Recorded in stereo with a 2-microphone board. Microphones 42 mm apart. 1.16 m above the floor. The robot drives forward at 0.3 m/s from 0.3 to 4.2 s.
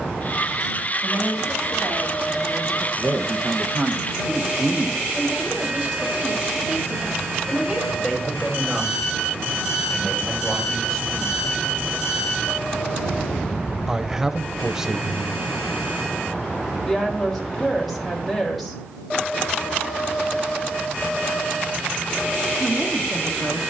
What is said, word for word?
Oh, he's on the time. He's clean. They have done enough, and they have brought me this peace. I haven't forsaken you. The Adlers of Paris had theirs. Come in, said the ghost.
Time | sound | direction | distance
1.0 | a woman speaking | 55° right (ahead or behind) | 3.5 m
3.0 | a man speaking | 55° right (ahead or behind) | 1.0 m
5.1 | a woman speaking | 30° right (ahead or behind) | 6.5 m
7.9 | a man speaking | 5° right (ahead or behind) | 7 m
13.9 | a man speaking | 15° right (ahead or behind) | 0.7 m
16.8 | a woman speaking | 5° right (ahead or behind) | 4 m
22.6 | a woman speaking | 50° right (ahead or behind) | 1.7 m